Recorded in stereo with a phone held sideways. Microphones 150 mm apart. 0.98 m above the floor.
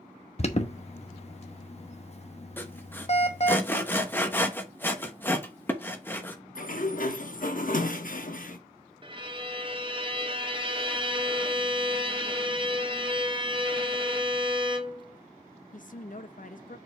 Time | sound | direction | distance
0.4 | an alarm | 45° left (ahead or behind) | 1.0 m
2.6 | sawing | 15° left (ahead or behind) | 0.9 m
6.5 | a sliding door | 65° left (ahead or behind) | 0.8 m
9.0 | a violin | 35° right (ahead or behind) | 0.8 m
15.7 | a woman speaking | 60° left (ahead or behind) | 0.7 m